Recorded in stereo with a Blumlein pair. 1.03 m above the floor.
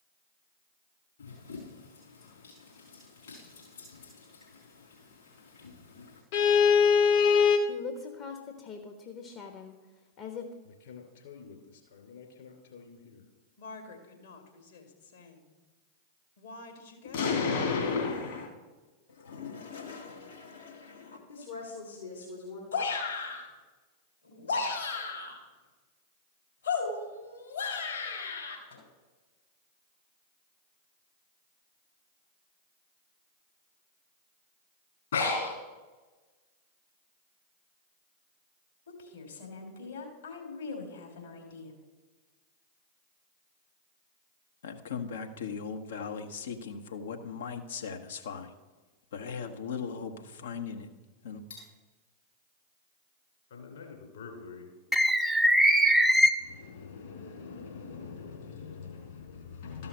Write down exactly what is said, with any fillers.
He looks across the table to the shadow, as if I cannot tell you at this time, and I cannot tell you here. Margaret could not resist saying, "Why did you go?" This restlessness was one of the... Look here, Xanthia, I really have an idea. I've come back to the old valley seeking for what might satisfy, but I have little hope of finding it. And on the night of the burglary,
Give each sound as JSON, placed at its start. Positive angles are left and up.
{"t": 1.2, "sound": "running footsteps", "azimuth_deg": 65, "distance_m": 4.5}
{"t": 6.3, "sound": "a violin", "azimuth_deg": 50, "distance_m": 1.3}
{"t": 7.7, "sound": "a woman speaking", "azimuth_deg": 35, "distance_m": 1.1}
{"t": 10.6, "sound": "a man speaking", "azimuth_deg": 55, "distance_m": 3.0}
{"t": 13.6, "sound": "a woman speaking", "azimuth_deg": 60, "distance_m": 2.0}
{"t": 17.1, "sound": "an explosion", "azimuth_deg": 55, "distance_m": 2.5}
{"t": 19.1, "sound": "a toilet flushing", "azimuth_deg": 65, "distance_m": 1.3}
{"t": 21.3, "sound": "a woman speaking", "azimuth_deg": 70, "distance_m": 2.5}
{"t": 22.7, "sound": "a shout", "azimuth_deg": 70, "distance_m": 4.0}
{"t": 28.7, "sound": "a microwave", "azimuth_deg": 65, "distance_m": 3.5}
{"t": 35.1, "sound": "breathing", "azimuth_deg": 65, "distance_m": 3.5}
{"t": 38.9, "sound": "a woman speaking", "azimuth_deg": 65, "distance_m": 3.0}
{"t": 44.6, "sound": "a man speaking", "azimuth_deg": 60, "distance_m": 1.0}
{"t": 51.5, "sound": "cutlery clinking", "azimuth_deg": 65, "distance_m": 4.5}
{"t": 53.5, "sound": "a man speaking", "azimuth_deg": 60, "distance_m": 3.5}
{"t": 54.9, "sound": "a bird", "azimuth_deg": -5, "distance_m": 0.7}
{"t": 56.4, "sound": "a sliding door", "azimuth_deg": 55, "distance_m": 2.5}